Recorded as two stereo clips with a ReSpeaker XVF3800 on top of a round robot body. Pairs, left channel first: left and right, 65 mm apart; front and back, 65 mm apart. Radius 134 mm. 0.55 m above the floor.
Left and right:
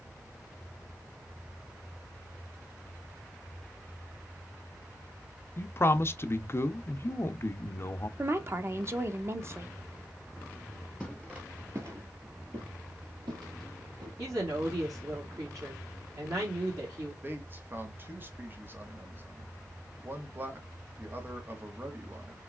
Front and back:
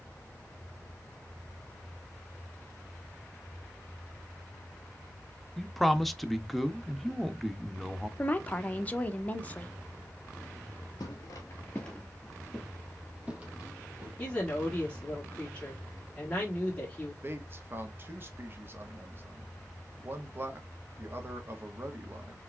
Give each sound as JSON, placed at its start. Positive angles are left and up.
{"t": 5.6, "sound": "a man speaking", "azimuth_deg": 90, "distance_m": 0.7}
{"t": 8.2, "sound": "a woman speaking", "azimuth_deg": -60, "distance_m": 1.0}
{"t": 11.0, "sound": "footsteps", "azimuth_deg": 0, "distance_m": 0.6}
{"t": 14.2, "sound": "a woman speaking", "azimuth_deg": -70, "distance_m": 1.3}
{"t": 17.2, "sound": "a man speaking", "azimuth_deg": -135, "distance_m": 1.1}